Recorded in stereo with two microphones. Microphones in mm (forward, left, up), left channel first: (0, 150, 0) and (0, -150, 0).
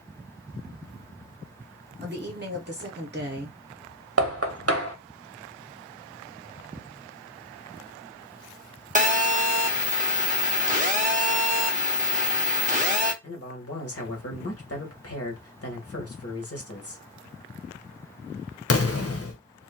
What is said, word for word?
On the evening of the second day, Hennebon was, however, much better prepared than at first for resistance.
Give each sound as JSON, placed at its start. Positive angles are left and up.
{"t": 2.0, "sound": "a woman speaking", "side_deg": -35, "distance_m": 0.8}
{"t": 4.2, "sound": "knocking", "side_deg": -55, "distance_m": 0.9}
{"t": 8.9, "sound": "a phone buzzing", "side_deg": -25, "distance_m": 0.9}
{"t": 13.2, "sound": "a man speaking", "side_deg": 50, "distance_m": 1.5}
{"t": 18.7, "sound": "an explosion", "side_deg": 50, "distance_m": 0.7}